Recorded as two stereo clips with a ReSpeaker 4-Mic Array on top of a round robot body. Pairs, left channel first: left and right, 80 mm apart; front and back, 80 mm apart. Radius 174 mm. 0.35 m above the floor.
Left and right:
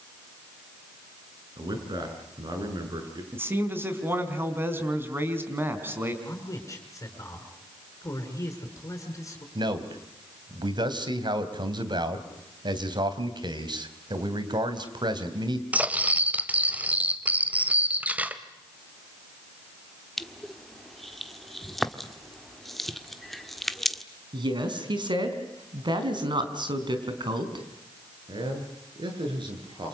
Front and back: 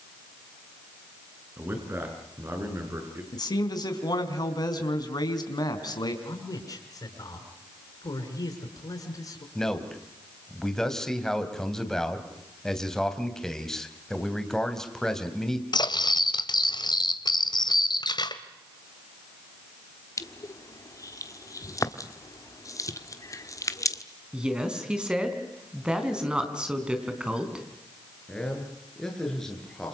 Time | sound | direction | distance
1.6 | a man speaking | 120° right | 6.5 m
3.3 | a man speaking | 30° right | 4 m
6.2 | a man speaking | 35° left | 5.5 m
9.6 | a man speaking | 85° right | 3 m
15.7 | cutlery clinking | 20° right | 1.4 m
20.2 | crushing | straight ahead | 1.7 m
24.3 | a woman speaking | 100° right | 4.5 m
28.3 | a man speaking | 85° right | 7.5 m